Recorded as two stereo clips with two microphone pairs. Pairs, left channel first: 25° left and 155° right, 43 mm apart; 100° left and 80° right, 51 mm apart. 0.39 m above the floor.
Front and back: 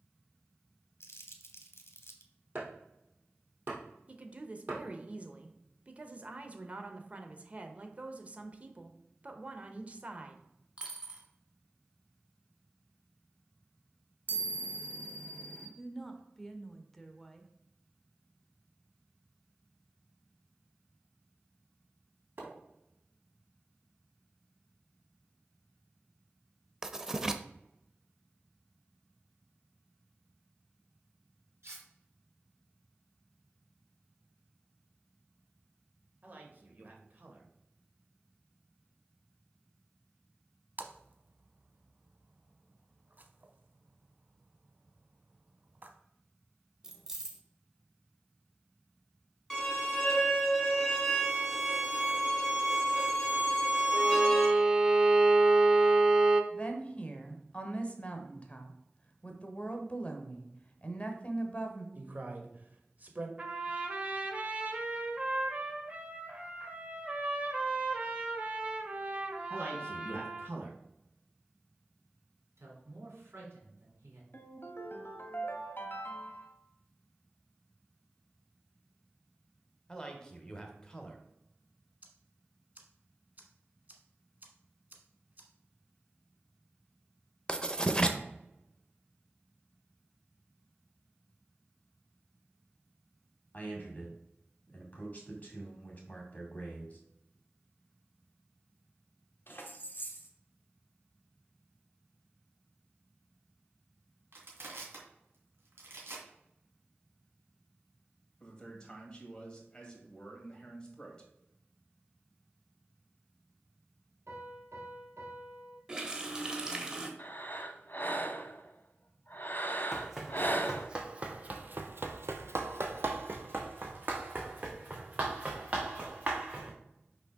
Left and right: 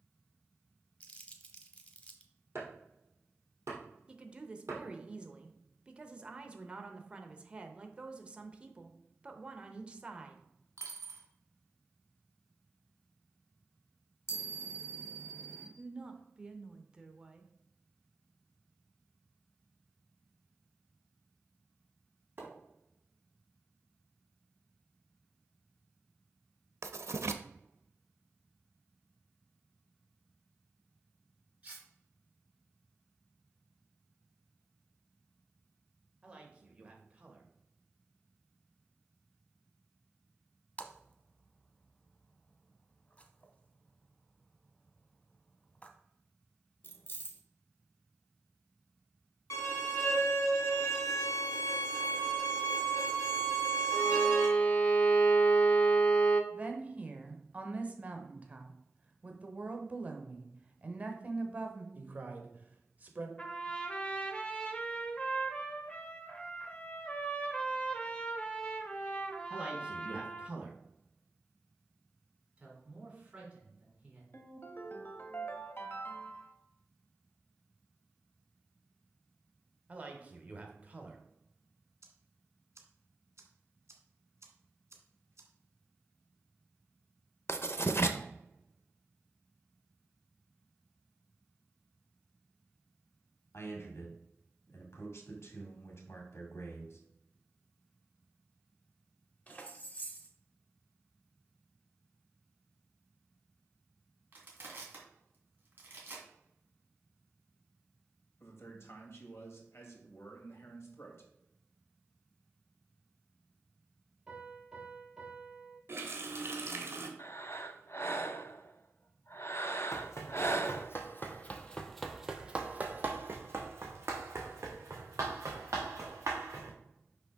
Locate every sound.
1.0 s crumpling: 40° left, 1.0 m
2.5 s chopping: 110° right, 3 m
4.1 s a woman speaking: 135° right, 0.9 m
10.8 s a dropped coin: 90° right, 1.7 m
14.3 s a chime: 75° left, 2 m
15.8 s a woman speaking: 55° right, 0.9 m
22.4 s a splash: 120° right, 3.5 m
26.8 s writing: 80° right, 0.5 m
31.6 s cutlery clinking: 140° right, 3.5 m
36.2 s a man speaking: 140° right, 1.7 m
40.8 s a splash: 160° left, 0.8 m
46.8 s keys jangling: 130° left, 0.9 m
49.5 s a violin: 105° left, 2 m
53.9 s a violin: 150° left, 0.7 m
56.5 s a woman speaking: 25° right, 1.1 m
62.0 s a man speaking: 125° right, 1.4 m
63.4 s a trumpet: 160° left, 1.0 m
69.5 s a man speaking: 145° right, 2.5 m
72.6 s a man speaking: 145° right, 3 m
74.3 s a ringtone: 60° left, 1.1 m
79.9 s a man speaking: 40° right, 1.3 m
82.0 s ticking: 105° right, 1.4 m
87.5 s writing: 95° left, 0.6 m
93.5 s a man speaking: 80° left, 2 m
99.5 s keys jangling: 50° left, 1.2 m
104.3 s crushing: 130° right, 2.5 m
108.4 s a man speaking: 95° left, 2.0 m
114.3 s a piano: 150° right, 3 m
115.9 s a running tap: 90° right, 1.1 m
117.2 s breathing: 70° left, 0.6 m
119.9 s running footsteps: 120° left, 1.8 m; by 126.7 s 95° right, 3.5 m